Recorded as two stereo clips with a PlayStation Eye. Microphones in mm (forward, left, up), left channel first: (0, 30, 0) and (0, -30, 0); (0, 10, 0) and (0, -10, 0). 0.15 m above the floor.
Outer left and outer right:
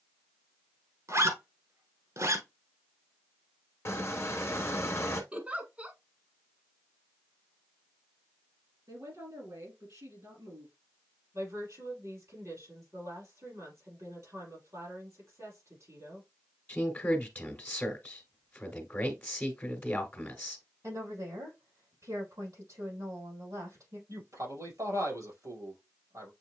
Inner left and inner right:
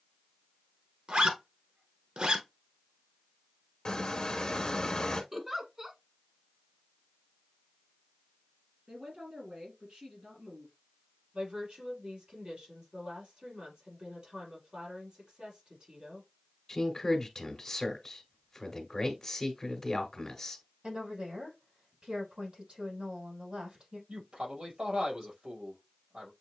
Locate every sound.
1.1 s a zipper: 55° right (ahead or behind), 1.0 m
3.9 s a squeak: 40° left (ahead or behind), 1.0 m
5.3 s a giggle: 20° right (ahead or behind), 0.8 m
8.9 s a woman speaking: 65° right (ahead or behind), 3.5 m
11.3 s a woman speaking: 55° right (ahead or behind), 5 m
16.7 s a man speaking: 25° left (ahead or behind), 1.2 m
20.8 s a woman speaking: 60° right (ahead or behind), 4.5 m
24.1 s a man speaking: 60° right (ahead or behind), 5 m